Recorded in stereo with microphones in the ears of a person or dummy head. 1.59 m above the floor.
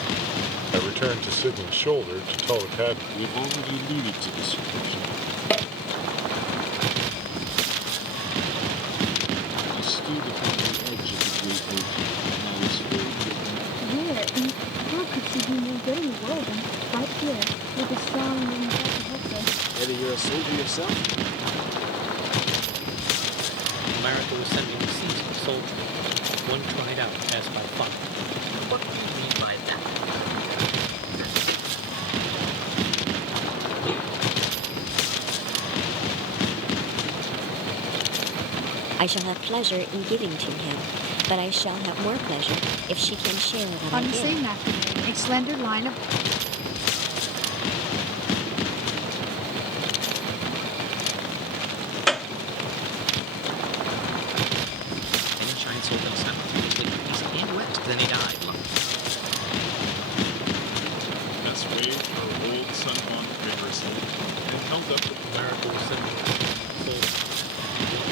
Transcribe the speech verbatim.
I returned to Sidney's shoulder to tell the captain. We've already alluded to this situation. I stood upon the edge of the great ocean, and I was filled with wonder. Where and how could Sidney know very well than right here, with the song and the help us? Maybe you're a soldier yourself? America was sending seasoned soldiers, one tried out as by fun. What do you mean by that? I shall have pleasure in giving to him, but I shall have more pleasure if she can share what I give. On the same afternoon, a slender line of... Then he died. Bess waved her old sunbonnet vigorously and held up the America was sending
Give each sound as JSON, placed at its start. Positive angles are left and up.
{"t": 0.7, "sound": "a man speaking", "side_deg": -10}
{"t": 3.1, "sound": "a man speaking", "side_deg": 35}
{"t": 5.5, "sound": "a pop", "side_deg": 10}
{"t": 9.7, "sound": "a man speaking", "side_deg": 30}
{"t": 13.8, "sound": "a woman speaking", "side_deg": 20}
{"t": 19.8, "sound": "a man speaking", "side_deg": 20}
{"t": 23.9, "sound": "a man speaking", "side_deg": -60}
{"t": 28.7, "sound": "a man speaking", "side_deg": -70}
{"t": 31.5, "sound": "a gunshot", "side_deg": -60}
{"t": 33.8, "sound": "a whoosh", "side_deg": 10}
{"t": 39.0, "sound": "a woman speaking", "side_deg": -35}
{"t": 43.9, "sound": "a woman speaking", "side_deg": -15}
{"t": 52.1, "sound": "a gunshot", "side_deg": 5}
{"t": 55.4, "sound": "a man speaking", "side_deg": -70}
{"t": 61.4, "sound": "a man speaking", "side_deg": 85}
{"t": 65.3, "sound": "a man speaking", "side_deg": -65}